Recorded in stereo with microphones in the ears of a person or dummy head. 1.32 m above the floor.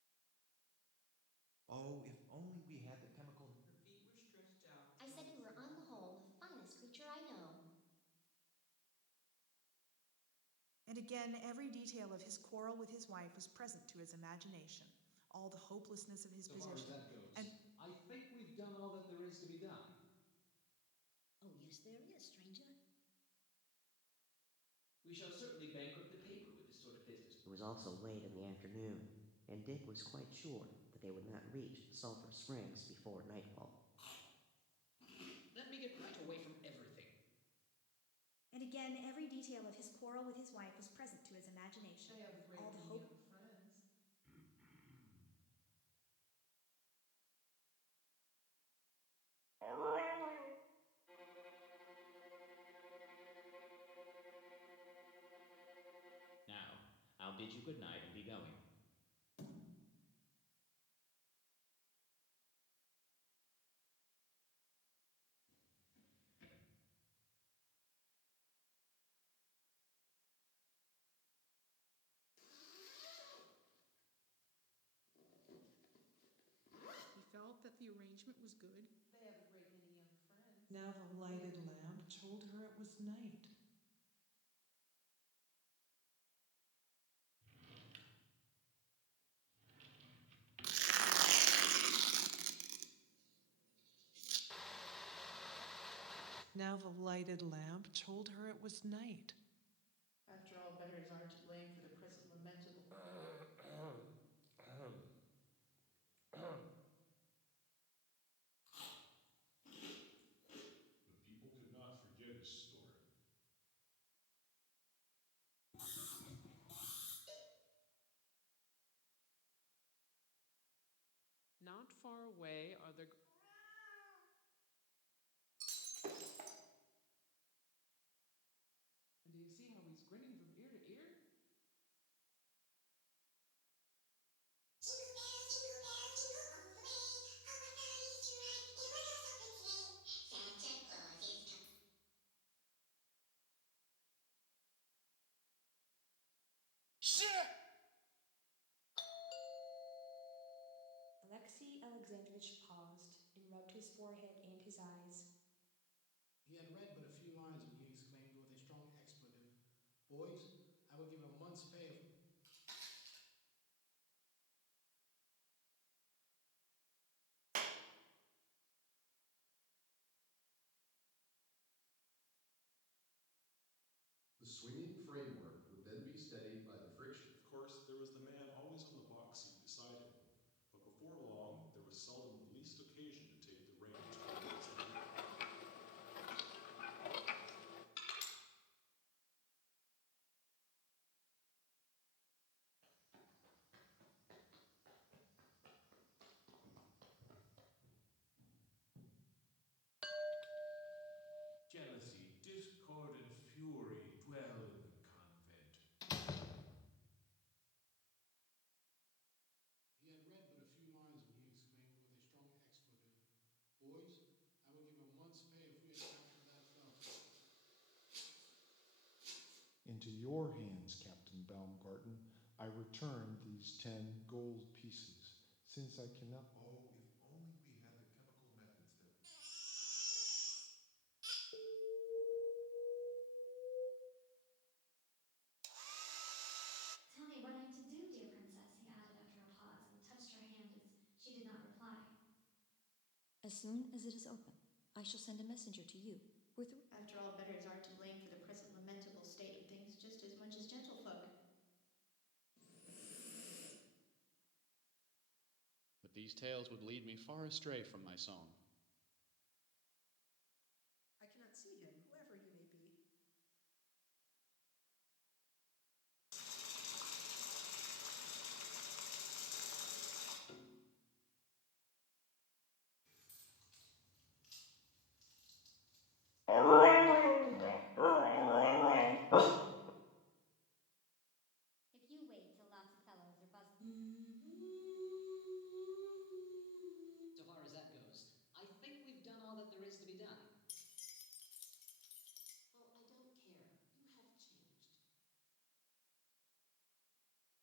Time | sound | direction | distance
1.7 | a man speaking | 70° right (ahead or behind) | 0.8 m
3.6 | a woman speaking | 80° left | 4.5 m
5.0 | a woman speaking | centre (ahead or behind) | 3 m
10.9 | a woman speaking | 60° right (ahead or behind) | 0.6 m
16.5 | a man speaking | 40° left (ahead or behind) | 1.6 m
21.4 | a man speaking | 50° left (ahead or behind) | 1.4 m
25.0 | a man speaking | 35° left (ahead or behind) | 2.5 m
27.4 | a man speaking | 10° right (ahead or behind) | 0.9 m
34.0 | chewing | 30° left (ahead or behind) | 3 m
35.5 | a man speaking | 35° left (ahead or behind) | 2.5 m
38.5 | a woman speaking | 55° left (ahead or behind) | 1.0 m
42.0 | a woman speaking | 35° right (ahead or behind) | 7.5 m
44.2 | throat clearing | 5° right (ahead or behind) | 2.5 m
49.6 | a dog barking | 10° right (ahead or behind) | 0.7 m
51.1 | a violin | 5° left (ahead or behind) | 1.4 m
56.5 | a man speaking | 35° left (ahead or behind) | 1.0 m
59.4 | a thud | 60° left (ahead or behind) | 3 m
65.5 | a drawer | 65° left (ahead or behind) | 5 m
72.4 | a zipper | 50° left (ahead or behind) | 2.0 m
77.2 | a woman speaking | 50° right (ahead or behind) | 0.6 m
79.1 | a woman speaking | 25° left (ahead or behind) | 3 m
80.7 | a woman speaking | 35° right (ahead or behind) | 1.5 m
87.4 | a drawer | 40° right (ahead or behind) | 1.7 m
90.6 | tearing paper | 65° right (ahead or behind) | 0.7 m
94.5 | crushing | 5° left (ahead or behind) | 0.6 m
96.5 | a woman speaking | 60° right (ahead or behind) | 0.5 m
100.3 | a woman speaking | 30° left (ahead or behind) | 4 m
102.9 | a cough | 10° right (ahead or behind) | 1.4 m
108.7 | chewing | 40° left (ahead or behind) | 2.5 m
111.1 | a man speaking | 40° right (ahead or behind) | 6.5 m
115.7 | a scream | 40° left (ahead or behind) | 0.6 m
117.3 | a cowbell | 5° right (ahead or behind) | 6 m
121.6 | a woman speaking | 45° left (ahead or behind) | 0.5 m
123.2 | a cat meowing | 50° left (ahead or behind) | 2.5 m
125.6 | breaking glass | 35° right (ahead or behind) | 1.7 m
129.2 | a woman speaking | 85° left | 1.1 m
134.8 | singing | 40° right (ahead or behind) | 7 m
141.6 | a dropped coin | 50° left (ahead or behind) | 2 m
147.0 | a shout | 25° right (ahead or behind) | 0.6 m
149.0 | a doorbell | 25° left (ahead or behind) | 1.4 m
151.2 | a woman speaking | 35° right (ahead or behind) | 1.7 m
156.5 | a man speaking | 70° left (ahead or behind) | 2.5 m
162.1 | a crack | 20° right (ahead or behind) | 7 m
167.6 | a clap | 40° right (ahead or behind) | 0.9 m
174.4 | a man speaking | 20° right (ahead or behind) | 5.5 m
177.3 | a man speaking | 90° left | 3 m
183.9 | dishes clattering | 45° left (ahead or behind) | 0.6 m
188.0 | crushing | 75° left (ahead or behind) | 4 m
192.8 | running footsteps | 55° right (ahead or behind) | 6.5 m
196.6 | footsteps | 65° right (ahead or behind) | 3 m
200.0 | a chime | 5° right (ahead or behind) | 0.6 m
201.7 | a man speaking | 70° left (ahead or behind) | 2.5 m
206.0 | a door slam | 25° left (ahead or behind) | 0.6 m
210.0 | a man speaking | 55° right (ahead or behind) | 4 m
215.9 | chopping | 40° right (ahead or behind) | 7 m
219.8 | a man speaking | 10° left (ahead or behind) | 0.7 m
226.5 | a man speaking | 70° left (ahead or behind) | 3.5 m
229.2 | a baby crying | 15° right (ahead or behind) | 0.9 m
231.5 | an alarm | 70° left (ahead or behind) | 1.8 m
235.6 | a hair dryer | 80° right | 0.7 m
237.1 | a woman speaking | 10° right (ahead or behind) | 6.5 m
243.4 | a woman speaking | 25° left (ahead or behind) | 0.5 m
246.9 | a woman speaking | 80° left | 3 m
252.6 | breathing | 55° left (ahead or behind) | 2 m
256.0 | a man speaking | 30° right (ahead or behind) | 0.6 m
261.2 | a man speaking | 70° left (ahead or behind) | 2 m
266.3 | boiling | 75° left (ahead or behind) | 2 m
270.5 | a piano | 30° left (ahead or behind) | 0.7 m
273.1 | keys jangling | centre (ahead or behind) | 6.5 m
276.5 | a dog barking | 20° left (ahead or behind) | 0.8 m
281.9 | a woman speaking | centre (ahead or behind) | 2.5 m
283.8 | singing | 20° right (ahead or behind) | 6 m
287.4 | a man speaking | 35° left (ahead or behind) | 3 m
290.7 | keys jangling | 70° left (ahead or behind) | 1.8 m
292.7 | a woman speaking | 75° left (ahead or behind) | 4 m